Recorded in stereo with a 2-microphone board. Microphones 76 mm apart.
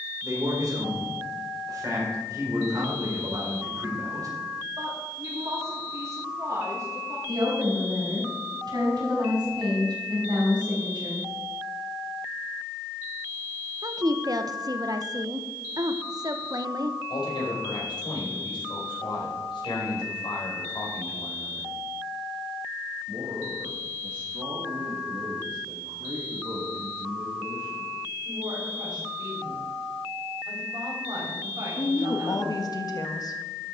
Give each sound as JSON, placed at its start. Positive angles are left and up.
{"t": 0.2, "sound": "a man speaking", "side_deg": -50, "distance_m": 4.5}
{"t": 4.8, "sound": "a woman speaking", "side_deg": -45, "distance_m": 2.5}
{"t": 7.3, "sound": "a woman speaking", "side_deg": -65, "distance_m": 5.0}
{"t": 13.8, "sound": "a woman speaking", "side_deg": -55, "distance_m": 0.9}
{"t": 17.1, "sound": "a man speaking", "side_deg": 75, "distance_m": 5.0}
{"t": 23.1, "sound": "a man speaking", "side_deg": -75, "distance_m": 2.5}
{"t": 28.2, "sound": "a woman speaking", "side_deg": -75, "distance_m": 5.0}
{"t": 31.8, "sound": "a woman speaking", "side_deg": 55, "distance_m": 1.5}